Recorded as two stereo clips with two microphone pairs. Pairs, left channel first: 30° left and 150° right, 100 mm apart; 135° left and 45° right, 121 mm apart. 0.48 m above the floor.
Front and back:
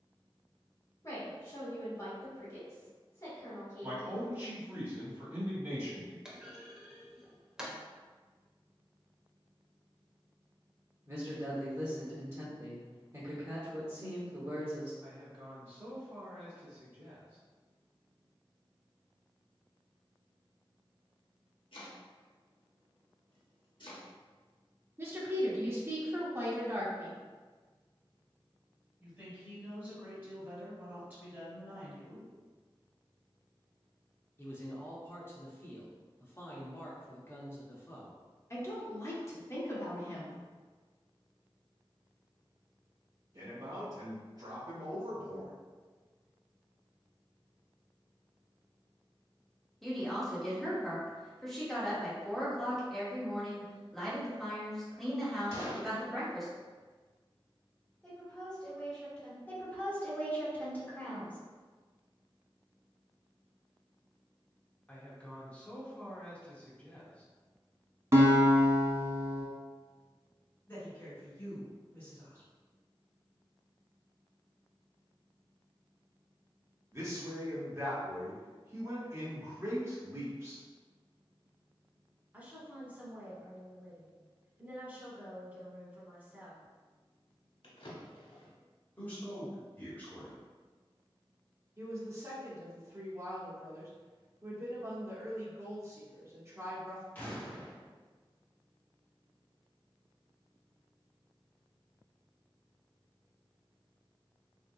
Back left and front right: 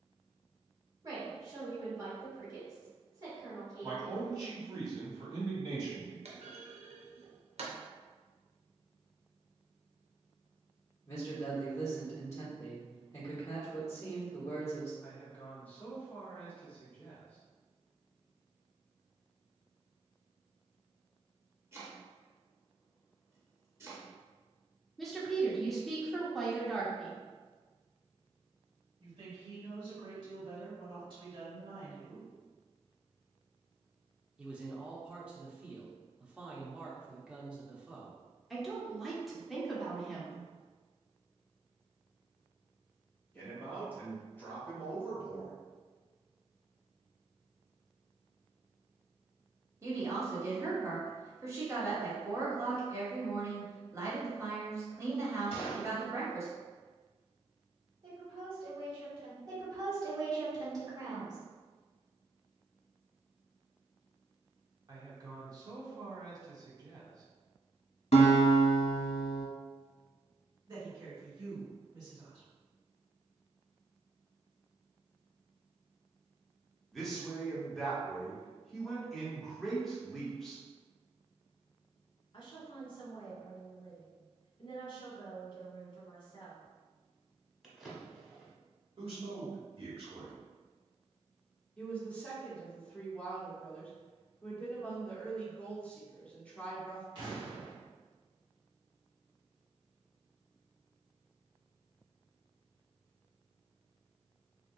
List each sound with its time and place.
1.0 s a woman speaking: 5° right, 1.7 m
3.8 s a man speaking: 85° right, 1.6 m
6.2 s a clunk: 65° right, 0.6 m
11.1 s a man speaking: straight behind, 0.9 m
15.0 s a man speaking: 165° right, 0.9 m
21.7 s chopping: 15° left, 0.8 m
25.0 s a woman speaking: 135° right, 0.7 m
29.0 s a woman speaking: 80° right, 1.8 m
34.4 s a man speaking: 20° left, 0.7 m
38.5 s a woman speaking: 40° left, 0.8 m
43.3 s a man speaking: 165° right, 1.5 m
49.8 s a woman speaking: 55° right, 0.9 m
55.5 s a gunshot: 170° left, 0.9 m
58.0 s a woman speaking: 45° right, 1.8 m
59.5 s a woman speaking: 25° right, 1.0 m
64.9 s a man speaking: 35° right, 0.8 m
68.1 s a guitar: 155° left, 0.8 m
70.7 s a woman speaking: 30° right, 1.5 m
76.9 s a man speaking: 140° right, 0.9 m
82.3 s a woman speaking: 150° left, 1.0 m
87.6 s a drawer: 40° left, 0.9 m
89.0 s a man speaking: 35° right, 1.6 m
91.8 s a woman speaking: 155° right, 0.9 m
97.2 s an explosion: 30° right, 1.5 m